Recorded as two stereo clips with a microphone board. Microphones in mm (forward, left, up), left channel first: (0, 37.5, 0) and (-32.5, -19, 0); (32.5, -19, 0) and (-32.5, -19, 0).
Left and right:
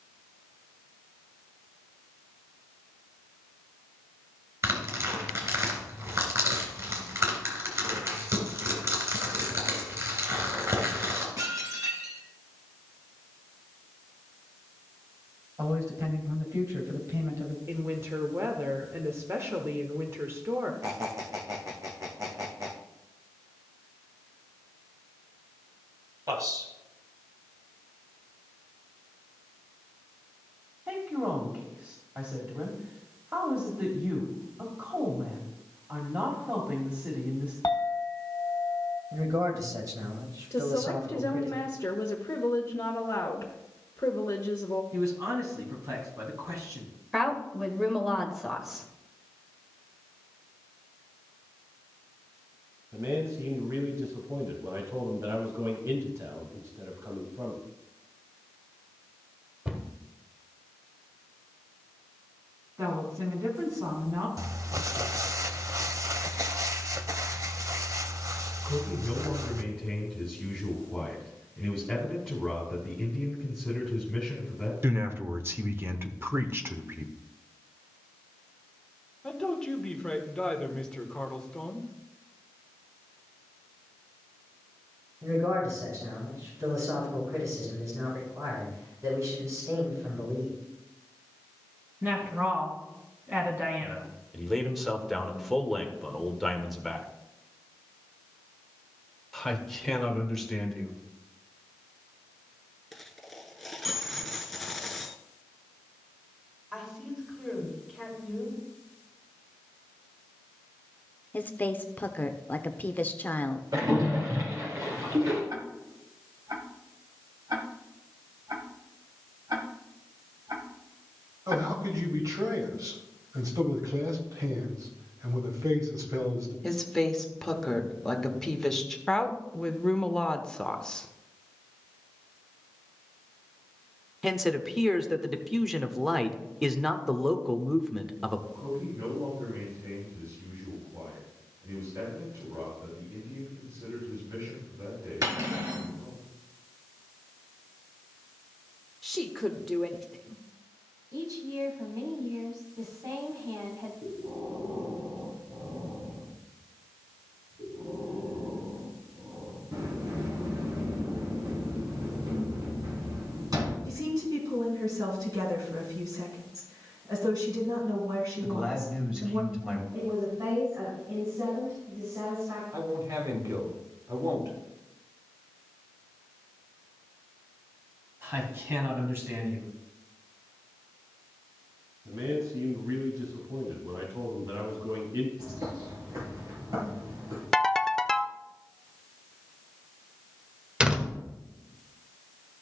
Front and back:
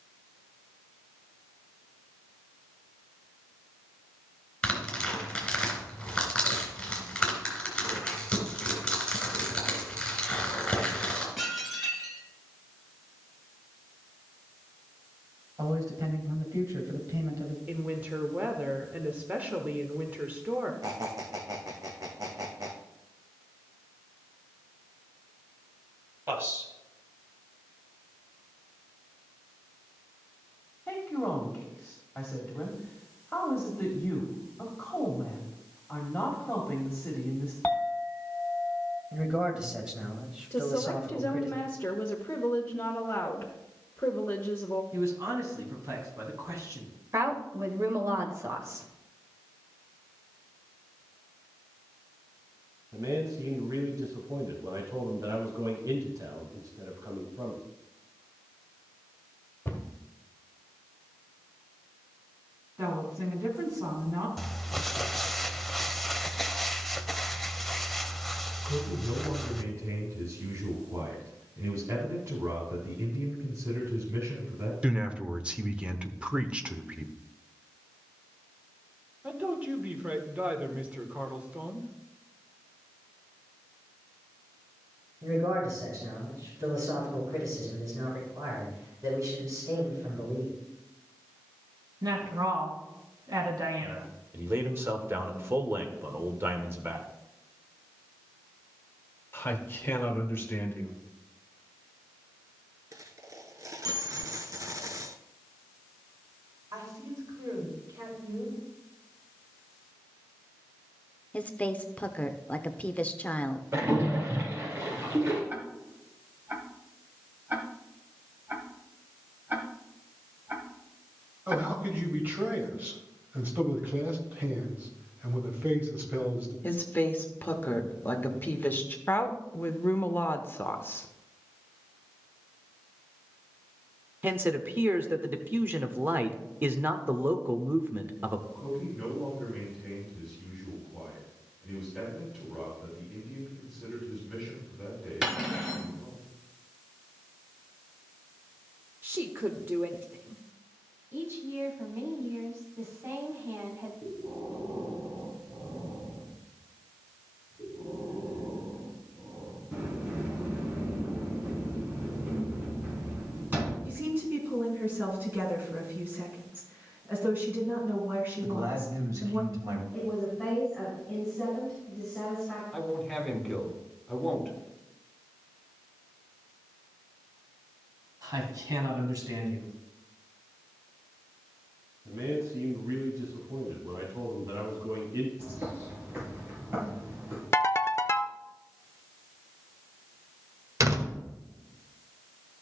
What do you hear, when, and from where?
4.6 s tearing paper: 80° right, 3 m
11.4 s dishes clattering: 90° right, 2 m
15.6 s a man speaking: 155° right, 2.5 m
17.7 s a woman speaking: 130° right, 0.9 m
20.8 s a squeak: 155° right, 2.5 m
26.3 s a man speaking: 135° right, 2.5 m
30.9 s a woman speaking: 75° right, 2 m
37.6 s a clink: 60° left, 1.4 m
39.1 s a man speaking: 105° right, 2.0 m
40.5 s a woman speaking: 35° left, 1.2 m
44.9 s a man speaking: 145° right, 4.5 m
47.1 s a woman speaking: 155° left, 1.8 m
52.9 s a man speaking: 160° right, 2.5 m
59.6 s a cupboard door: 55° right, 1.8 m
62.8 s a woman speaking: 150° right, 4.5 m
64.4 s crumpling: 90° right, 0.6 m
68.6 s a man speaking: 145° left, 2.5 m
74.8 s a man speaking: 120° right, 0.9 m
79.2 s a man speaking: 130° left, 1.4 m
85.2 s a man speaking: 150° right, 5.5 m
92.0 s a woman speaking: straight behind, 3 m
94.3 s a man speaking: 150° left, 1.4 m
99.3 s a man speaking: 20° right, 1.7 m
102.9 s a dropped coin: 150° left, 1.0 m
106.7 s a woman speaking: 160° left, 4.5 m
111.3 s a woman speaking: 40° left, 0.8 m
113.7 s a splash: 140° right, 4.5 m
115.5 s ticking: 125° right, 1.6 m
121.5 s a man speaking: 125° right, 3 m
126.6 s a woman speaking: 15° right, 1.4 m
129.1 s a woman speaking: 10° right, 0.9 m
134.2 s a man speaking: 155° left, 0.9 m
138.6 s a man speaking: 95° right, 4.5 m
145.2 s cutlery clinking: 100° right, 4.5 m
149.0 s a woman speaking: 145° left, 0.9 m
151.1 s a woman speaking: 130° right, 3 m
154.0 s breathing: 140° right, 4.5 m
159.7 s a sliding door: 120° right, 3 m
163.8 s a woman speaking: 125° right, 4.5 m
168.4 s a man speaking: 165° left, 3 m
169.9 s a woman speaking: 90° right, 4 m
172.7 s a man speaking: 95° right, 3.5 m
178.2 s a man speaking: 170° right, 2.5 m
182.1 s a man speaking: 145° right, 3 m
185.4 s a bird: 130° right, 5 m
187.5 s a ringtone: 15° right, 0.5 m
190.8 s a door slam: 170° left, 1.2 m